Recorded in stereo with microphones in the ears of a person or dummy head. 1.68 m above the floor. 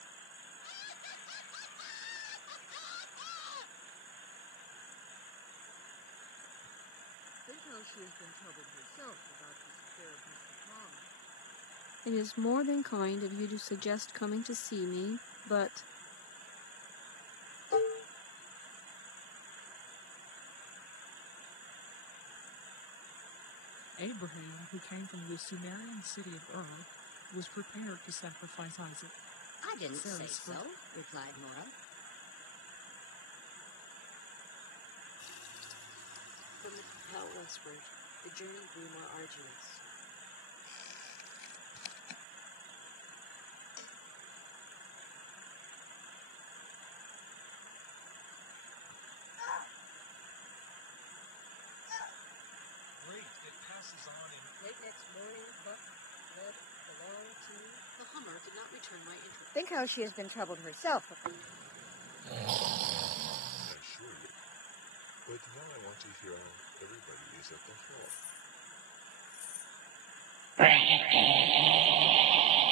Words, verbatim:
Think how she has been troubled herself about this affair of Mister Tom. It is more than kind of you to suggest coming to see me, but... Abraham, who came from the Sumerian city of Ur, was prepared to sacrifice Isaac. I didn't Sarah say spoke. so, replied Mora. From the Capel westward, the journey grew more arduous. Great, it passes on in... Late next morning, Buck led along to... The Hummer did not return my interest. Think how she has been troubled herself. Surely. But now I want to hear how everybody is at the hall.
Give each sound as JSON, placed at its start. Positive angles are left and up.
{"t": 0.6, "sound": "laughter", "side_deg": 65}
{"t": 7.5, "sound": "a woman speaking", "side_deg": 15}
{"t": 12.1, "sound": "a woman speaking", "side_deg": 70}
{"t": 17.7, "sound": "dishes clattering", "side_deg": 65}
{"t": 24.0, "sound": "a woman speaking", "side_deg": 70}
{"t": 29.6, "sound": "a woman speaking", "side_deg": 80}
{"t": 35.2, "sound": "a running tap", "side_deg": 85}
{"t": 36.6, "sound": "a woman speaking", "side_deg": 55}
{"t": 40.7, "sound": "a squeak", "side_deg": 55}
{"t": 43.8, "sound": "a cowbell", "side_deg": 70}
{"t": 49.4, "sound": "a shout", "side_deg": 70}
{"t": 52.9, "sound": "a man speaking", "side_deg": 85}
{"t": 54.6, "sound": "a woman speaking", "side_deg": 60}
{"t": 58.0, "sound": "a woman speaking", "side_deg": 70}
{"t": 59.5, "sound": "a woman speaking", "side_deg": 15}
{"t": 61.2, "sound": "snoring", "side_deg": -45}
{"t": 63.7, "sound": "a man speaking", "side_deg": 65}
{"t": 68.0, "sound": "keys jangling", "side_deg": 45}
{"t": 70.6, "sound": "a scream", "side_deg": -35}